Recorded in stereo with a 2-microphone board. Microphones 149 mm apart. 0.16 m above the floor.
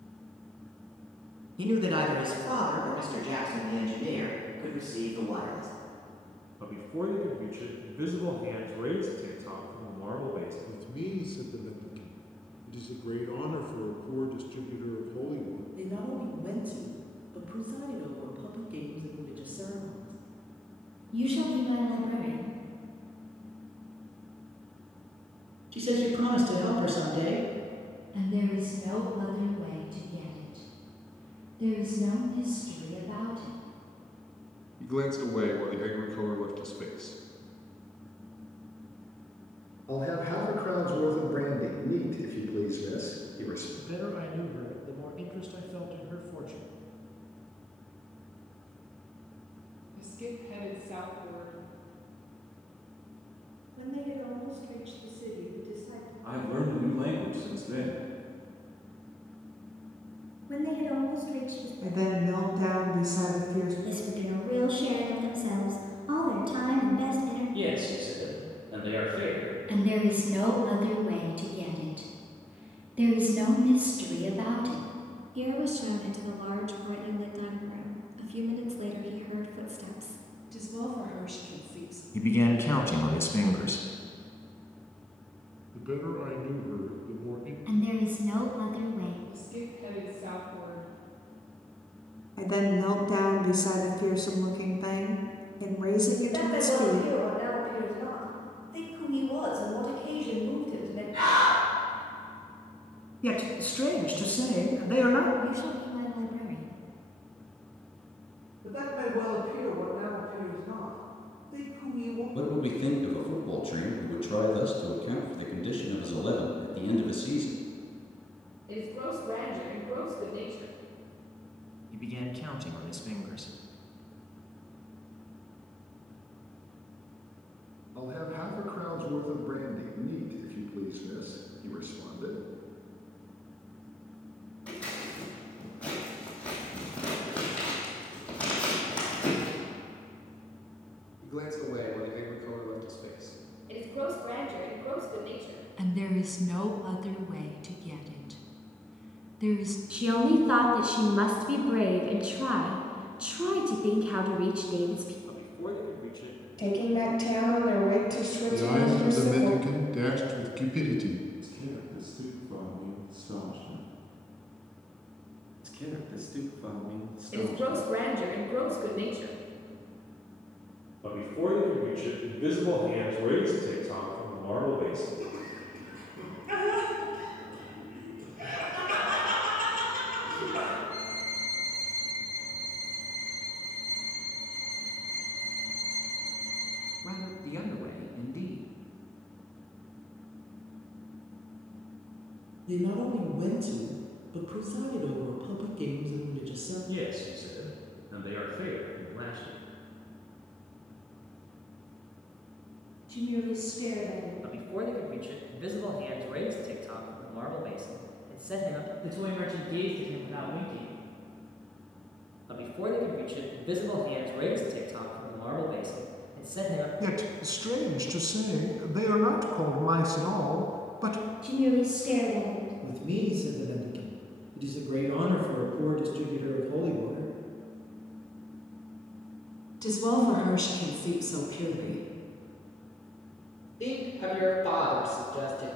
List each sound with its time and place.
1.6 s a man speaking: 35° right (ahead or behind), 1.4 m; by 5.7 s 20° right (ahead or behind), 6.5 m
6.6 s a man speaking: 20° right (ahead or behind), 1.1 m
10.7 s a man speaking: 35° left (ahead or behind), 1.4 m
15.8 s a woman speaking: 10° right (ahead or behind), 2.5 m
21.1 s a woman speaking: 40° right (ahead or behind), 2.5 m
25.7 s a man speaking: 40° right (ahead or behind), 2.5 m
28.1 s a woman speaking: 35° right (ahead or behind), 3 m
34.8 s a man speaking: 5° left (ahead or behind), 1.0 m
39.9 s a man speaking: 15° left (ahead or behind), 2.5 m
43.8 s a man speaking: 5° right (ahead or behind), 1.6 m
50.0 s a woman speaking: 10° right (ahead or behind), 4 m
53.8 s a woman speaking: 50° right (ahead or behind), 3 m
56.2 s a man speaking: 15° right (ahead or behind), 2.0 m
60.5 s a woman speaking: 15° left (ahead or behind), 2.5 m
61.8 s a woman speaking: 25° right (ahead or behind), 2 m
63.8 s a woman speaking: 35° right (ahead or behind), 2 m
67.5 s a man speaking: 35° right (ahead or behind), 4 m
69.7 s a woman speaking: 10° right (ahead or behind), 2.5 m
75.3 s a woman speaking: 50° right (ahead or behind), 1.6 m
80.5 s a woman speaking: centre (ahead or behind), 3 m
82.1 s a man speaking: 15° left (ahead or behind), 1.0 m
85.7 s a man speaking: 10° right (ahead or behind), 1.6 m
87.7 s a woman speaking: 15° right (ahead or behind), 1.0 m
89.3 s a woman speaking: 50° right (ahead or behind), 2.5 m
92.4 s a woman speaking: 30° left (ahead or behind), 1.2 m
96.2 s a woman speaking: 20° left (ahead or behind), 3.5 m
101.1 s a scream: 35° right (ahead or behind), 2 m
103.2 s a man speaking: 10° left (ahead or behind), 1.3 m
105.4 s a woman speaking: 20° right (ahead or behind), 1.2 m
108.6 s a woman speaking: 40° right (ahead or behind), 3 m
112.3 s a man speaking: 40° left (ahead or behind), 1.9 m
118.7 s a woman speaking: 25° right (ahead or behind), 2.5 m
121.9 s a man speaking: centre (ahead or behind), 1.4 m
128.0 s a man speaking: 15° right (ahead or behind), 1.7 m
134.7 s scissors: 10° left (ahead or behind), 2.5 m
141.2 s a man speaking: 25° left (ahead or behind), 1.7 m
143.7 s a woman speaking: 50° right (ahead or behind), 2.5 m
145.8 s a woman speaking: centre (ahead or behind), 1.1 m
149.9 s a woman speaking: 5° right (ahead or behind), 1.4 m
155.3 s a man speaking: 30° left (ahead or behind), 1.3 m
156.6 s a woman speaking: 25° left (ahead or behind), 2.5 m
158.5 s a man speaking: centre (ahead or behind), 1.5 m
161.4 s a man speaking: 35° right (ahead or behind), 1.6 m
165.6 s a man speaking: 5° right (ahead or behind), 2 m
167.3 s a woman speaking: 15° right (ahead or behind), 2 m
171.0 s a man speaking: 5° left (ahead or behind), 3.5 m
175.2 s laughter: 70° right (ahead or behind), 3 m
180.9 s a violin: 55° right (ahead or behind), 3 m
187.0 s a man speaking: 20° left (ahead or behind), 1.1 m
192.7 s a woman speaking: 45° right (ahead or behind), 2 m
196.9 s a man speaking: 30° right (ahead or behind), 1.2 m
203.1 s a woman speaking: 25° left (ahead or behind), 3.5 m
204.4 s a man speaking: 10° right (ahead or behind), 2.0 m
209.0 s a woman speaking: 25° right (ahead or behind), 1.5 m
212.5 s a man speaking: 35° right (ahead or behind), 1.8 m
217.0 s a man speaking: 25° right (ahead or behind), 1.2 m
221.4 s a woman speaking: 5° right (ahead or behind), 3.5 m
222.8 s a man speaking: 40° right (ahead or behind), 2 m
229.8 s a woman speaking: 25° left (ahead or behind), 1.8 m
233.8 s a woman speaking: 20° left (ahead or behind), 2.5 m